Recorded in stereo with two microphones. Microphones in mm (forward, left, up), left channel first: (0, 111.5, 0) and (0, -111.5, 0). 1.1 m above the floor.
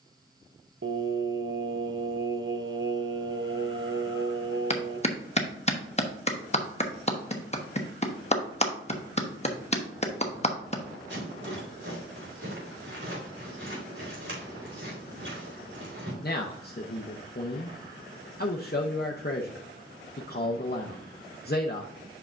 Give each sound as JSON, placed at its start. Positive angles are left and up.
{"t": 0.8, "sound": "singing", "side_deg": -60, "distance_m": 0.6}
{"t": 4.7, "sound": "a clap", "side_deg": 30, "distance_m": 1.1}
{"t": 11.1, "sound": "a rattle", "side_deg": -60, "distance_m": 4.0}
{"t": 16.2, "sound": "a man speaking", "side_deg": 45, "distance_m": 0.7}